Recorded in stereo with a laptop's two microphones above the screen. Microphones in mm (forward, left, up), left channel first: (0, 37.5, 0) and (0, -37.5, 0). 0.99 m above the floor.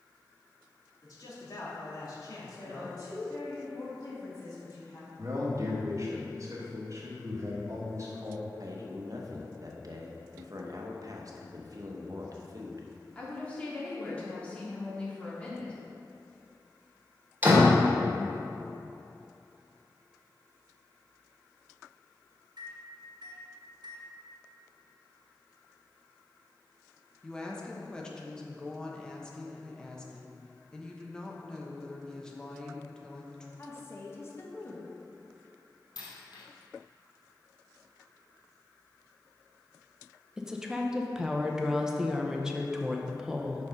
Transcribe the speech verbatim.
It's just about our last chance. There are two very important differences which you have. Well, dear Bishop, said Felicia, who had always called. I ate nothing that day, and for an hour past I've been feeling the want of food. I would have stayed anywhere to have seen him only for a minute. You ask him questions and go on asking and asking, and you do not know whether he is lying or telling the truth. I'll say it is the moon. Its attractive power draws the armature toward the pole.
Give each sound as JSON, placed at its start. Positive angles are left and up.
{"t": 1.0, "sound": "a man speaking", "side_deg": 50, "distance_m": 1.8}
{"t": 2.5, "sound": "a woman speaking", "side_deg": 50, "distance_m": 1.8}
{"t": 5.2, "sound": "a man speaking", "side_deg": -45, "distance_m": 1.6}
{"t": 8.6, "sound": "a man speaking", "side_deg": -50, "distance_m": 1.0}
{"t": 13.2, "sound": "a woman speaking", "side_deg": 15, "distance_m": 2.0}
{"t": 17.4, "sound": "a door slam", "side_deg": -25, "distance_m": 2.0}
{"t": 22.6, "sound": "a microwave", "side_deg": -70, "distance_m": 1.0}
{"t": 27.2, "sound": "a woman speaking", "side_deg": 10, "distance_m": 1.1}
{"t": 33.6, "sound": "a woman speaking", "side_deg": 35, "distance_m": 1.2}
{"t": 36.0, "sound": "a dropped coin", "side_deg": 65, "distance_m": 2.5}
{"t": 40.4, "sound": "a woman speaking", "side_deg": -10, "distance_m": 0.6}